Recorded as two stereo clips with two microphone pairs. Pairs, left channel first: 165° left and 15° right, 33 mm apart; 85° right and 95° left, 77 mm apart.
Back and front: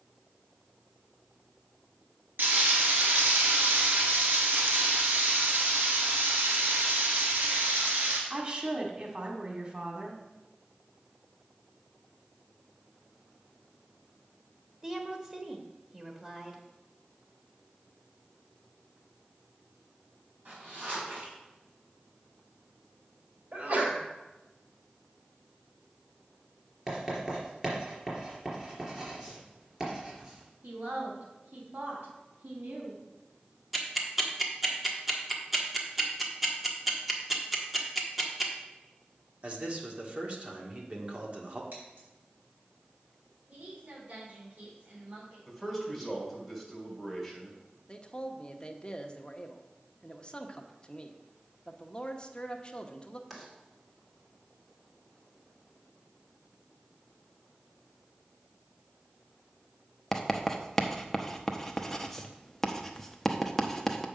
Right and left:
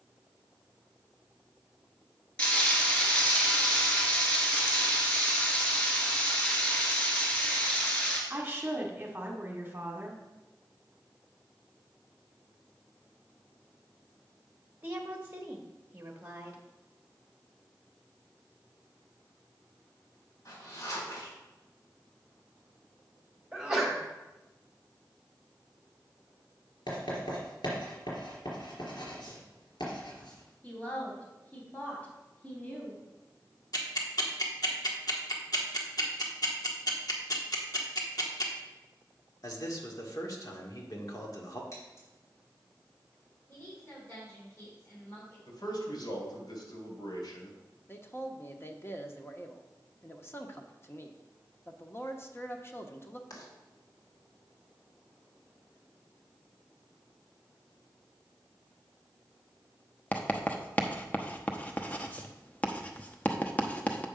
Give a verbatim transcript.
I should if I were your father. The Emerald City, he replied. He loved, he fought, he knew. As this was the first time he'd been called to the hall. He needs no dungeon keeps and monk. The first result of this deliberation. They told me they did as they were able, and it was some comfort to me that the Lord stirred up children to look.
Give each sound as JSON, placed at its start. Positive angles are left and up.
{"t": 2.4, "sound": "frying", "azimuth_deg": -10, "distance_m": 2.5}
{"t": 8.3, "sound": "a woman speaking", "azimuth_deg": 40, "distance_m": 1.7}
{"t": 14.8, "sound": "a woman speaking", "azimuth_deg": 45, "distance_m": 1.2}
{"t": 20.4, "sound": "a zipper", "azimuth_deg": -45, "distance_m": 4.5}
{"t": 23.5, "sound": "a sneeze", "azimuth_deg": 15, "distance_m": 3.0}
{"t": 26.9, "sound": "writing", "azimuth_deg": -85, "distance_m": 3.5}
{"t": 30.6, "sound": "a woman speaking", "azimuth_deg": -15, "distance_m": 3.5}
{"t": 33.7, "sound": "ticking", "azimuth_deg": -100, "distance_m": 1.4}
{"t": 39.4, "sound": "a man speaking", "azimuth_deg": -60, "distance_m": 1.7}
{"t": 41.7, "sound": "scissors", "azimuth_deg": -35, "distance_m": 4.5}
{"t": 43.5, "sound": "a woman speaking", "azimuth_deg": -40, "distance_m": 2.5}
{"t": 45.5, "sound": "a man speaking", "azimuth_deg": -95, "distance_m": 3.0}
{"t": 47.9, "sound": "a man speaking", "azimuth_deg": -135, "distance_m": 0.9}
{"t": 53.3, "sound": "writing", "azimuth_deg": -100, "distance_m": 2.0}
{"t": 60.1, "sound": "writing", "azimuth_deg": -130, "distance_m": 0.8}